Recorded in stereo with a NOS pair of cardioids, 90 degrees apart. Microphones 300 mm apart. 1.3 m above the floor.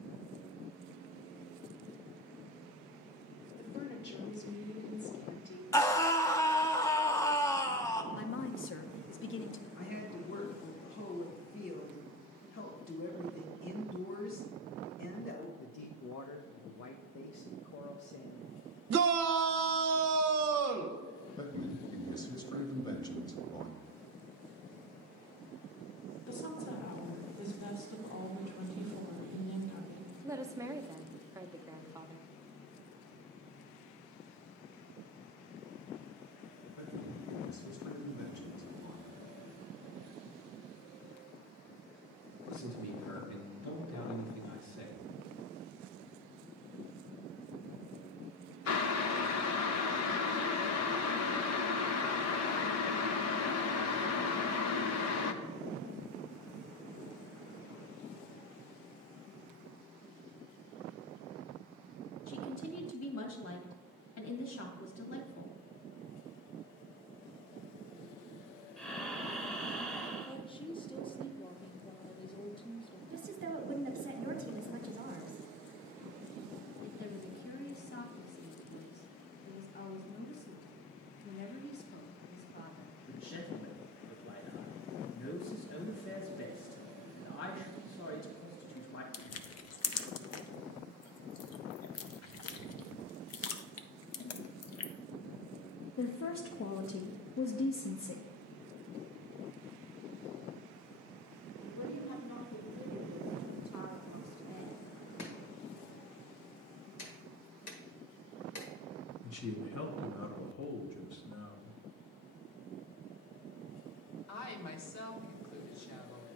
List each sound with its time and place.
3.6 s a woman speaking: 70° left, 1.2 m
5.7 s a scream: 10° left, 0.7 m
8.1 s a woman speaking: 45° left, 0.7 m
9.8 s a woman speaking: 65° left, 1.5 m
15.6 s a man speaking: 65° left, 0.7 m
18.9 s a shout: 65° right, 0.7 m
21.4 s a man speaking: 15° left, 1.0 m
26.3 s a woman speaking: 65° left, 1.8 m
30.2 s a woman speaking: 10° right, 0.7 m
36.8 s a man speaking: 65° left, 2.0 m
42.5 s a man speaking: 65° left, 1.9 m
48.7 s boiling: 60° left, 0.6 m
62.3 s a woman speaking: 60° left, 1.5 m
68.8 s breathing: straight ahead, 0.9 m
70.3 s a woman speaking: 15° left, 0.8 m
73.1 s a woman speaking: 35° right, 1.1 m
76.8 s a woman speaking: 35° left, 1.2 m
83.1 s a man speaking: 60° left, 1.6 m
89.1 s crushing: 55° left, 0.6 m
96.0 s a woman speaking: 45° left, 0.7 m
101.6 s a woman speaking: 65° left, 1.9 m
105.2 s chopping: 60° left, 1.5 m
109.2 s a man speaking: 55° left, 1.4 m
114.3 s a woman speaking: 65° left, 1.2 m